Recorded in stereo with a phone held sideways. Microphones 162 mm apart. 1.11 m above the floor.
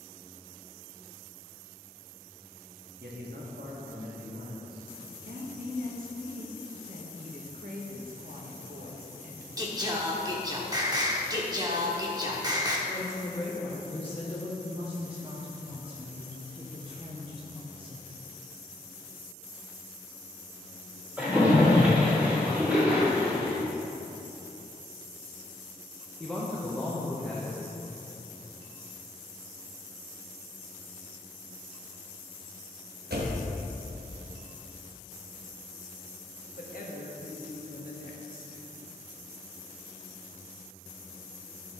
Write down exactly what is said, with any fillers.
Yet he is not far from everyone else. Can't be next week, said Edith Craven's quiet voice. Get job, get job, get job, get job. Where's the great one? Who's the little who mustn't start to answer me? If the trend just opposite. Yvonne took a long look at it.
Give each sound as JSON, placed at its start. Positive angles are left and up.
{"t": 3.0, "sound": "a man speaking", "side_deg": -85, "distance_m": 1.3}
{"t": 5.1, "sound": "a woman speaking", "side_deg": -60, "distance_m": 1.2}
{"t": 9.6, "sound": "singing", "side_deg": -25, "distance_m": 1.0}
{"t": 12.9, "sound": "a woman speaking", "side_deg": 35, "distance_m": 2.0}
{"t": 14.6, "sound": "a woman speaking", "side_deg": -35, "distance_m": 0.8}
{"t": 21.2, "sound": "a splash", "side_deg": -10, "distance_m": 2.5}
{"t": 26.2, "sound": "a man speaking", "side_deg": 5, "distance_m": 1.0}
{"t": 33.1, "sound": "a door slam", "side_deg": -80, "distance_m": 1.2}
{"t": 36.6, "sound": "a woman speaking", "side_deg": 60, "distance_m": 1.3}